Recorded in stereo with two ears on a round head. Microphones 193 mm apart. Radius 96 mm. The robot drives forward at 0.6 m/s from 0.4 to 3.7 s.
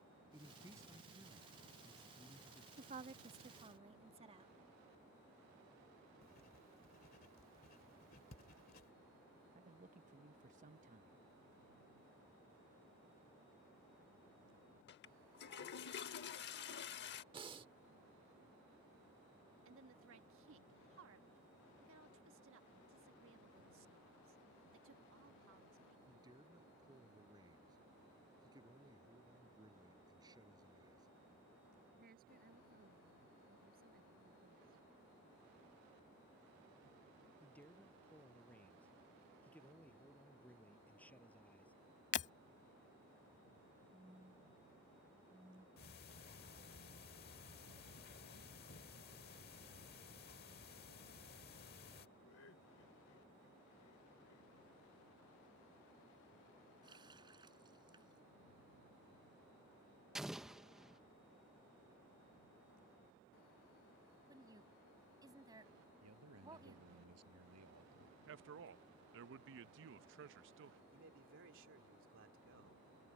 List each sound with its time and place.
0.3 s a man speaking: 15° right (ahead or behind); by 2.7 s 20° right (ahead or behind)
2.8 s a woman speaking: 40° right (ahead or behind); by 4.5 s 25° right (ahead or behind)
6.2 s writing: 45° left (ahead or behind)
9.6 s a man speaking: 35° right (ahead or behind)
14.9 s a toilet flushing: 50° left (ahead or behind)
17.3 s breathing: 25° right (ahead or behind)
19.6 s a woman speaking: 65° right (ahead or behind)
26.1 s a man speaking: 20° right (ahead or behind)
32.0 s a woman speaking: 45° right (ahead or behind)
37.4 s a man speaking: 10° left (ahead or behind)
42.1 s breaking glass: 55° left (ahead or behind)
43.9 s a phone buzzing: 10° right (ahead or behind)
45.8 s ticking: 45° left (ahead or behind)
52.2 s laughter: 75° left (ahead or behind)
56.8 s a running tap: 20° right (ahead or behind)
60.1 s an explosion: centre (ahead or behind)
64.3 s a woman speaking: 20° right (ahead or behind)
66.0 s a man speaking: 85° right
68.3 s a man speaking: 60° right (ahead or behind)
70.9 s a man speaking: 65° right (ahead or behind)